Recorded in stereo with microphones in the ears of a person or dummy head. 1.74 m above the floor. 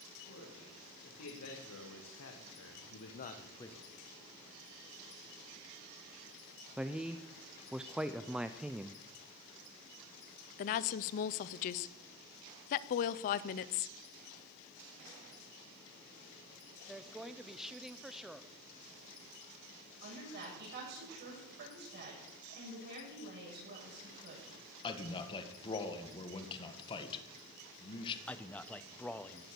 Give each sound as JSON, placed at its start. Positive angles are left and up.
{"t": 0.3, "sound": "a man speaking", "side_deg": 75, "distance_m": 4.0}
{"t": 6.8, "sound": "a man speaking", "side_deg": -5, "distance_m": 0.6}
{"t": 10.6, "sound": "a woman speaking", "side_deg": 45, "distance_m": 0.7}
{"t": 16.9, "sound": "a woman speaking", "side_deg": 0, "distance_m": 0.8}
{"t": 20.0, "sound": "a woman speaking", "side_deg": -55, "distance_m": 8.5}
{"t": 24.8, "sound": "a man speaking", "side_deg": 25, "distance_m": 1.8}
{"t": 28.3, "sound": "a man speaking", "side_deg": 5, "distance_m": 0.9}